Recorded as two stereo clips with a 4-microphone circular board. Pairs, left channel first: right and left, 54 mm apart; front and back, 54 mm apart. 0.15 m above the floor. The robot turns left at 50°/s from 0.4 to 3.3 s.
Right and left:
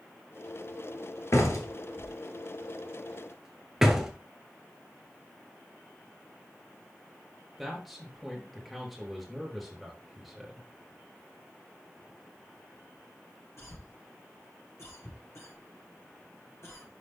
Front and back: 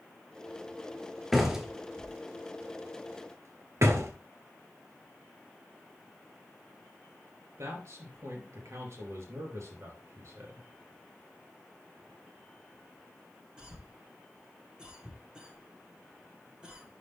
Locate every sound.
1.3 s a door slam: 90° right, 1.8 m; by 4.1 s 175° left, 1.8 m
7.6 s a man speaking: straight behind, 3.5 m
13.6 s a cough: 110° right, 2.5 m